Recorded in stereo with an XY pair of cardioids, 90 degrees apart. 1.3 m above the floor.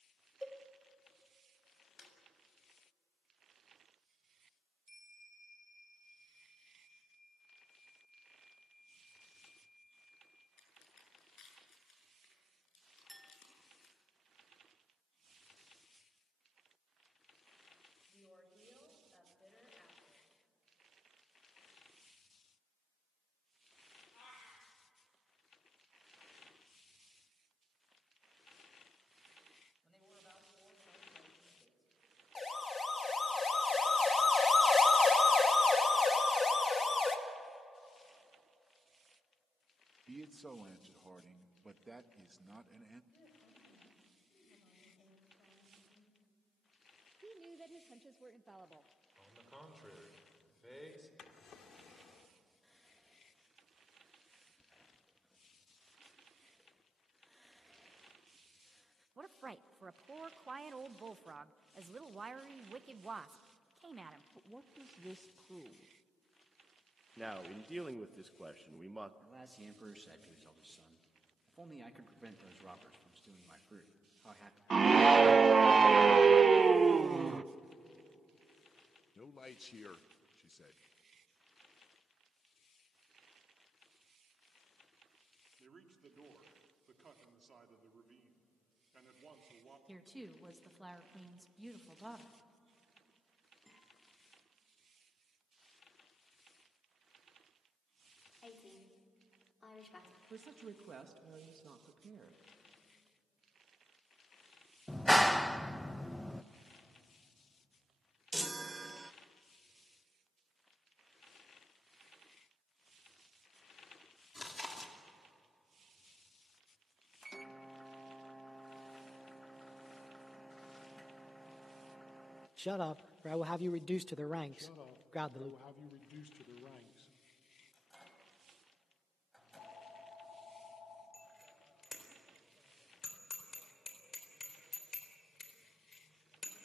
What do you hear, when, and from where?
0.4 s a cowbell: straight ahead, 1.8 m
2.0 s a snare drum: 45° left, 7 m
4.9 s a bell: straight ahead, 10 m
10.6 s a crack: 65° left, 7.5 m
13.1 s a clink: 5° right, 1.3 m
18.1 s a woman speaking: 15° left, 6 m
24.1 s a cat meowing: 70° left, 7 m
29.8 s a man speaking: 5° right, 6.5 m
32.4 s a siren: 40° left, 2.5 m
40.1 s a man speaking: 25° right, 1.3 m
43.1 s a woman speaking: 65° left, 7 m
47.2 s a woman speaking: 20° right, 0.7 m
49.2 s a man speaking: 5° left, 5 m
51.2 s a drawer: 65° left, 1.9 m
52.6 s whispering: 20° right, 2 m
59.2 s a woman speaking: 35° right, 0.9 m
64.3 s a woman speaking: 5° right, 0.8 m
67.2 s a man speaking: 15° right, 0.9 m
69.2 s a man speaking: 25° right, 2 m
74.7 s a scream: 40° right, 1.0 m
79.2 s a man speaking: 40° left, 0.9 m
85.6 s a man speaking: 45° right, 2.5 m
89.9 s a woman speaking: 10° right, 2 m
93.7 s a guitar: 10° left, 8 m
98.4 s a woman speaking: 40° left, 4 m
100.3 s a woman speaking: 55° right, 1.7 m
104.9 s a clap: 10° left, 0.9 m
108.3 s a chime: 25° right, 0.6 m
114.3 s chewing: 40° left, 3 m
117.2 s a microwave: 15° right, 1.0 m
122.6 s a man speaking: 10° left, 0.5 m
124.5 s a man speaking: 60° left, 1.3 m
127.7 s a microwave: 10° left, 6 m
129.4 s a phone ringing: 70° left, 4 m
131.1 s a bicycle bell: 40° left, 4 m